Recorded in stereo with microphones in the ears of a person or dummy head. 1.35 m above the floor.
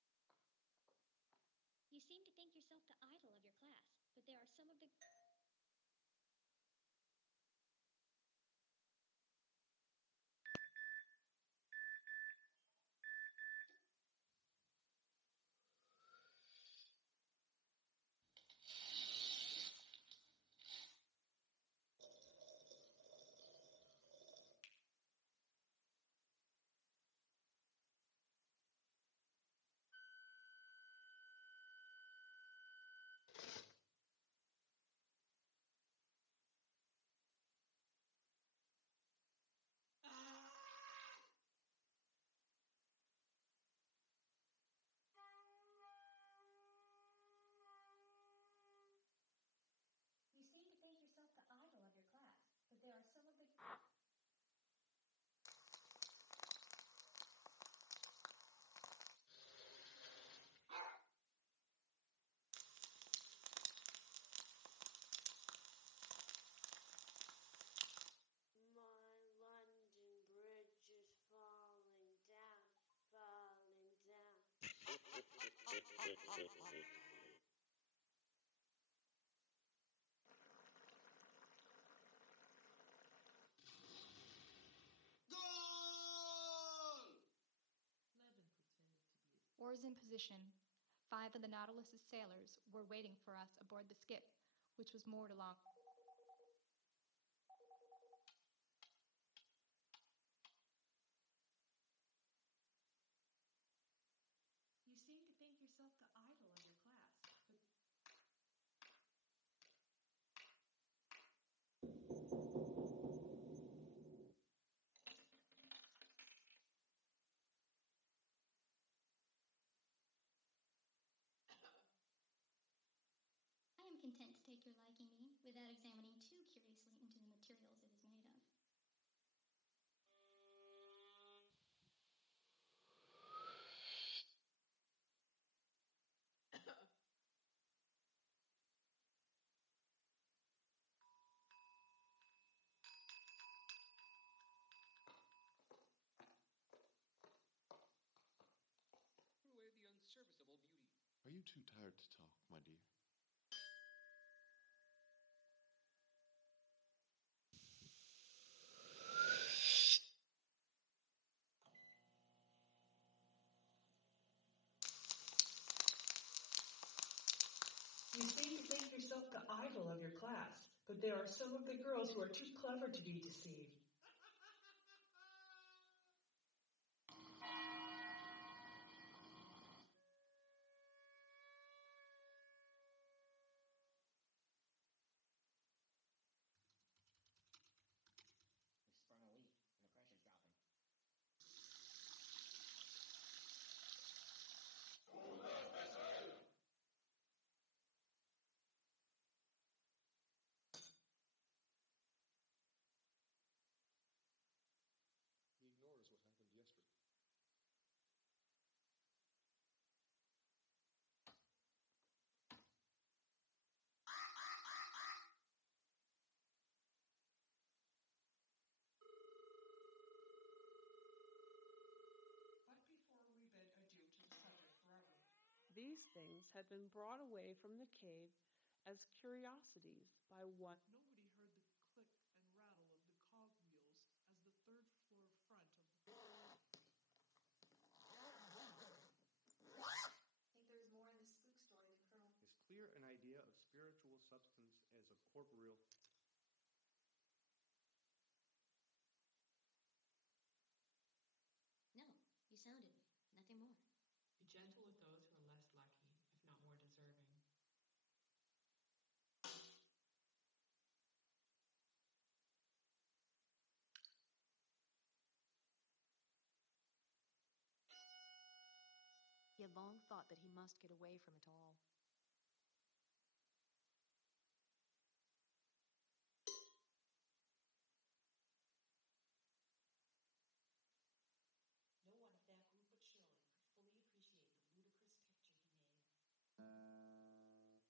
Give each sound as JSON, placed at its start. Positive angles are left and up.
{"t": 0.3, "sound": "footsteps", "side_deg": 5, "distance_m": 3.5}
{"t": 1.9, "sound": "a woman speaking", "side_deg": -35, "distance_m": 1.0}
{"t": 5.0, "sound": "a doorbell", "side_deg": -50, "distance_m": 1.7}
{"t": 10.4, "sound": "an alarm", "side_deg": -45, "distance_m": 2.0}
{"t": 14.3, "sound": "breathing", "side_deg": 75, "distance_m": 7.0}
{"t": 18.2, "sound": "tearing paper", "side_deg": -25, "distance_m": 3.5}
{"t": 22.0, "sound": "boiling", "side_deg": -60, "distance_m": 4.0}
{"t": 24.6, "sound": "a finger snap", "side_deg": 75, "distance_m": 3.0}
{"t": 29.9, "sound": "a flute", "side_deg": 10, "distance_m": 4.5}
{"t": 33.3, "sound": "cutlery clinking", "side_deg": 60, "distance_m": 1.0}
{"t": 40.0, "sound": "a scream", "side_deg": -65, "distance_m": 3.5}
{"t": 45.1, "sound": "a flute", "side_deg": 15, "distance_m": 2.0}
{"t": 50.3, "sound": "a woman speaking", "side_deg": -20, "distance_m": 6.5}
{"t": 53.6, "sound": "a whoosh", "side_deg": 10, "distance_m": 0.7}
{"t": 55.5, "sound": "frying", "side_deg": 15, "distance_m": 0.7}
{"t": 59.3, "sound": "a sliding door", "side_deg": 75, "distance_m": 6.0}
{"t": 60.7, "sound": "a dog barking", "side_deg": -35, "distance_m": 5.5}
{"t": 62.5, "sound": "frying", "side_deg": -60, "distance_m": 1.0}
{"t": 68.5, "sound": "singing", "side_deg": 35, "distance_m": 1.5}
{"t": 74.6, "sound": "laughter", "side_deg": 30, "distance_m": 0.6}
{"t": 80.2, "sound": "boiling", "side_deg": 35, "distance_m": 1.5}
{"t": 83.6, "sound": "an explosion", "side_deg": 70, "distance_m": 2.5}
{"t": 85.3, "sound": "a shout", "side_deg": 85, "distance_m": 3.5}
{"t": 88.1, "sound": "a woman speaking", "side_deg": -80, "distance_m": 1.6}
{"t": 89.6, "sound": "a woman speaking", "side_deg": -65, "distance_m": 0.5}
{"t": 95.7, "sound": "a phone ringing", "side_deg": -15, "distance_m": 5.5}
{"t": 98.3, "sound": "cutlery clinking", "side_deg": 50, "distance_m": 1.0}
{"t": 104.9, "sound": "a woman speaking", "side_deg": -80, "distance_m": 2.0}
{"t": 106.6, "sound": "a clap", "side_deg": 90, "distance_m": 8.0}
{"t": 111.8, "sound": "knocking", "side_deg": -35, "distance_m": 0.6}
{"t": 115.0, "sound": "a dropped coin", "side_deg": -5, "distance_m": 0.8}
{"t": 121.5, "sound": "a cough", "side_deg": -75, "distance_m": 3.5}
{"t": 123.8, "sound": "a woman speaking", "side_deg": 0, "distance_m": 3.0}
{"t": 130.1, "sound": "a violin", "side_deg": -35, "distance_m": 7.5}
{"t": 131.5, "sound": "breathing", "side_deg": 0, "distance_m": 0.7}
{"t": 136.5, "sound": "a cough", "side_deg": 55, "distance_m": 0.7}
{"t": 141.0, "sound": "a doorbell", "side_deg": -70, "distance_m": 2.5}
{"t": 145.1, "sound": "footsteps", "side_deg": 50, "distance_m": 6.5}
{"t": 149.4, "sound": "a man speaking", "side_deg": 0, "distance_m": 2.0}
{"t": 151.2, "sound": "a man speaking", "side_deg": 45, "distance_m": 0.8}
{"t": 153.5, "sound": "a clink", "side_deg": 70, "distance_m": 1.1}
{"t": 157.5, "sound": "breathing", "side_deg": -35, "distance_m": 0.5}
{"t": 161.6, "sound": "a microwave", "side_deg": -35, "distance_m": 1.1}
{"t": 164.8, "sound": "frying", "side_deg": 80, "distance_m": 1.3}
{"t": 168.1, "sound": "a woman speaking", "side_deg": 15, "distance_m": 6.5}
{"t": 174.0, "sound": "laughter", "side_deg": 85, "distance_m": 6.0}
{"t": 177.1, "sound": "a bell", "side_deg": -5, "distance_m": 3.0}
{"t": 179.9, "sound": "a flute", "side_deg": -55, "distance_m": 3.5}
{"t": 186.6, "sound": "typing on a keyboard", "side_deg": -80, "distance_m": 5.0}
{"t": 188.9, "sound": "a man speaking", "side_deg": -20, "distance_m": 1.9}
{"t": 191.4, "sound": "a running tap", "side_deg": -65, "distance_m": 1.1}
{"t": 195.1, "sound": "a shout", "side_deg": 65, "distance_m": 6.0}
{"t": 200.7, "sound": "breaking glass", "side_deg": 0, "distance_m": 5.5}
{"t": 205.6, "sound": "a man speaking", "side_deg": -25, "distance_m": 1.8}
{"t": 211.3, "sound": "an alarm clock", "side_deg": 15, "distance_m": 1.0}
{"t": 214.1, "sound": "an alarm", "side_deg": 65, "distance_m": 8.5}
{"t": 219.0, "sound": "a ringtone", "side_deg": -80, "distance_m": 3.5}
{"t": 222.7, "sound": "a woman speaking", "side_deg": 70, "distance_m": 7.0}
{"t": 224.2, "sound": "a cupboard door", "side_deg": 15, "distance_m": 1.8}
{"t": 225.7, "sound": "a woman speaking", "side_deg": 0, "distance_m": 0.6}
{"t": 230.9, "sound": "a woman speaking", "side_deg": -85, "distance_m": 1.8}
{"t": 236.1, "sound": "a zipper", "side_deg": 10, "distance_m": 0.7}
{"t": 240.5, "sound": "a woman speaking", "side_deg": -20, "distance_m": 7.5}
{"t": 242.4, "sound": "a man speaking", "side_deg": -45, "distance_m": 1.2}
{"t": 245.9, "sound": "a finger snap", "side_deg": -75, "distance_m": 4.0}
{"t": 251.9, "sound": "a woman speaking", "side_deg": 55, "distance_m": 2.0}
{"t": 254.4, "sound": "a woman speaking", "side_deg": -65, "distance_m": 4.0}
{"t": 259.4, "sound": "a snare drum", "side_deg": 70, "distance_m": 2.5}
{"t": 263.9, "sound": "dripping", "side_deg": -65, "distance_m": 1.7}
{"t": 267.9, "sound": "a violin", "side_deg": -40, "distance_m": 6.0}
{"t": 269.6, "sound": "a woman speaking", "side_deg": 60, "distance_m": 0.6}
{"t": 276.5, "sound": "a cowbell", "side_deg": 70, "distance_m": 2.5}
{"t": 282.0, "sound": "a woman speaking", "side_deg": -35, "distance_m": 6.5}
{"t": 286.6, "sound": "a guitar", "side_deg": -75, "distance_m": 1.2}